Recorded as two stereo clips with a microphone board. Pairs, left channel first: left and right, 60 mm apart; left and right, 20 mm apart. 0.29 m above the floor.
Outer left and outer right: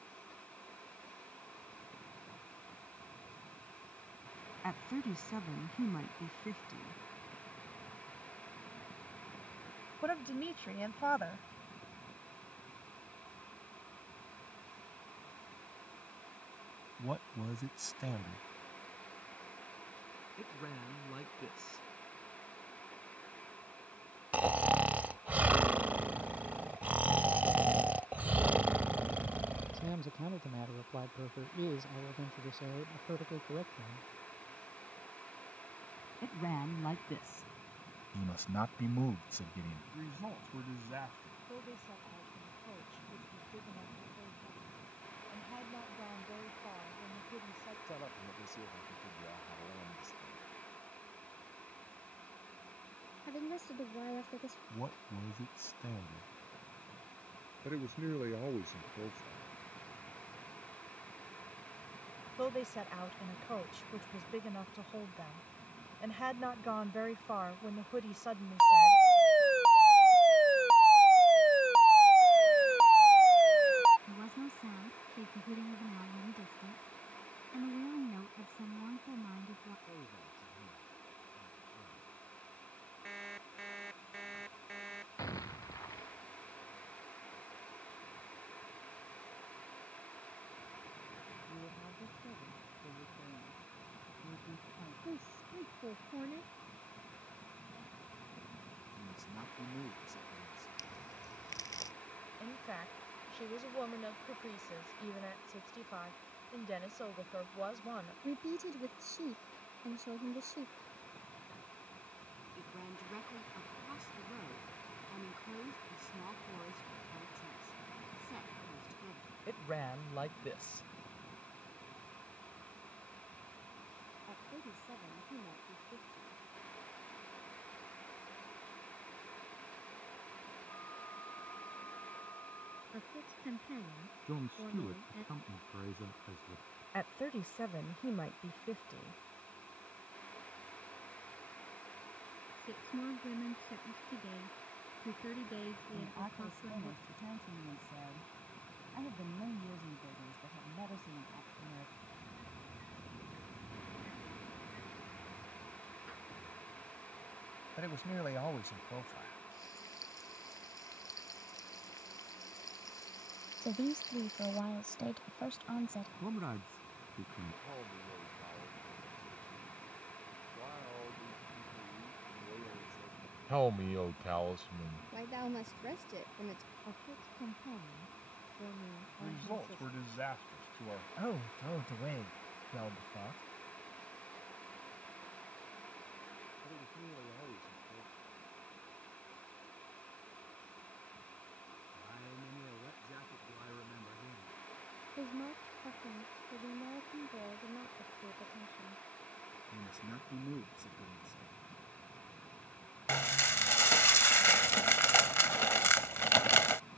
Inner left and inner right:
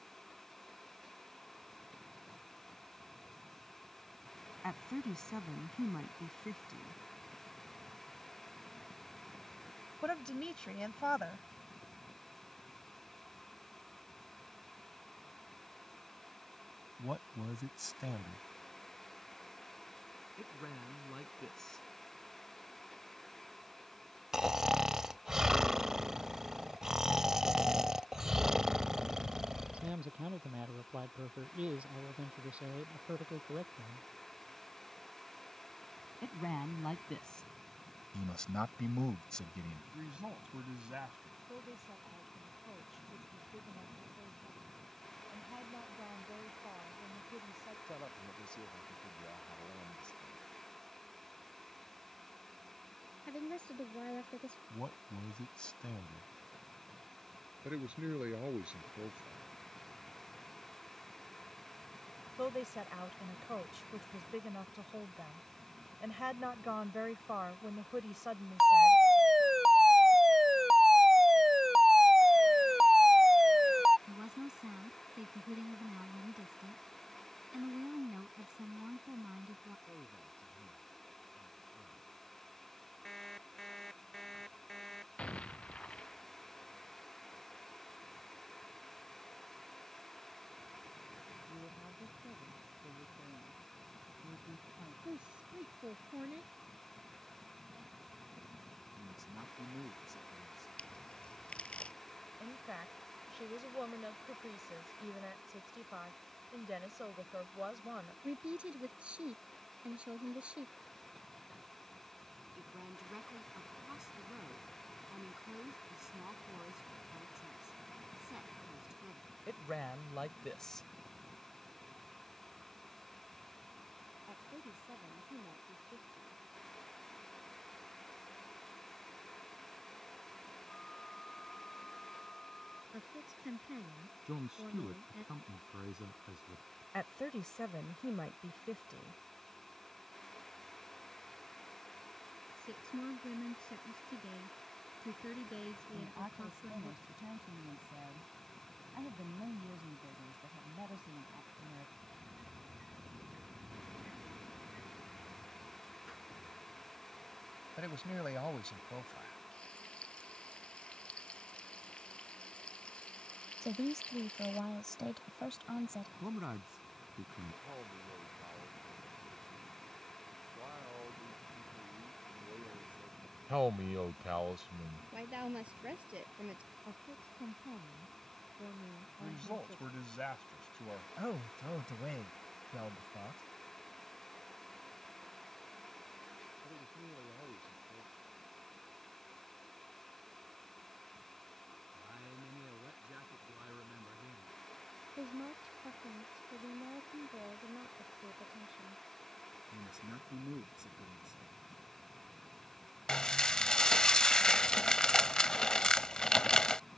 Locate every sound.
4.6 s a woman speaking: 20° left (ahead or behind)
10.0 s a woman speaking: 30° left (ahead or behind)
17.0 s a man speaking: centre (ahead or behind)
20.4 s a man speaking: 15° left (ahead or behind)
24.3 s snoring: 30° right (ahead or behind)
29.7 s a man speaking: 85° right
36.2 s a man speaking: 40° left (ahead or behind)
38.1 s a man speaking: 35° left (ahead or behind)
39.9 s a man speaking: 45° right (ahead or behind)
41.5 s a woman speaking: 10° right (ahead or behind)
47.9 s a man speaking: 50° left (ahead or behind)
53.3 s a woman speaking: 65° left (ahead or behind)
54.7 s a man speaking: 45° left (ahead or behind)
57.6 s a man speaking: 55° right (ahead or behind)
62.4 s a woman speaking: 5° right (ahead or behind)
68.6 s a fire alarm: 10° right (ahead or behind)
74.1 s a woman speaking: 35° right (ahead or behind)
79.9 s a man speaking: 70° left (ahead or behind)
83.0 s an alarm clock: 5° left (ahead or behind)
85.2 s an explosion: 75° left (ahead or behind)
91.5 s a woman speaking: 85° left
95.0 s a woman speaking: 45° right (ahead or behind)
99.0 s a man speaking: centre (ahead or behind)
100.8 s a crack: 70° left (ahead or behind)
102.4 s a woman speaking: 5° right (ahead or behind)
108.2 s a woman speaking: 60° right (ahead or behind)
112.6 s a woman speaking: 20° right (ahead or behind)
119.5 s a man speaking: 25° left (ahead or behind)
124.3 s a woman speaking: 45° right (ahead or behind)
130.7 s a flute: 50° left (ahead or behind)
132.9 s a woman speaking: 20° right (ahead or behind)
134.2 s a man speaking: 35° right (ahead or behind)
136.9 s a woman speaking: 25° left (ahead or behind)
142.6 s a woman speaking: 30° left (ahead or behind)
145.9 s a woman speaking: 45° right (ahead or behind)
152.0 s a sliding door: 20° right (ahead or behind)
157.8 s a man speaking: 45° left (ahead or behind)
159.5 s frying: 70° left (ahead or behind)
163.6 s a woman speaking: 20° left (ahead or behind)
166.2 s a man speaking: 35° right (ahead or behind)
167.6 s a man speaking: 80° right
173.5 s a man speaking: 15° right (ahead or behind)
175.1 s a woman speaking: 65° right (ahead or behind)
176.8 s a woman speaking: 60° left (ahead or behind)
179.2 s a man speaking: 30° left (ahead or behind)
181.2 s a man speaking: 30° left (ahead or behind)
186.6 s a man speaking: 65° left (ahead or behind)
191.9 s a man speaking: 55° right (ahead or behind)
195.2 s a woman speaking: 40° right (ahead or behind)
199.7 s a man speaking: 20° right (ahead or behind)
203.1 s dishes clattering: 40° left (ahead or behind)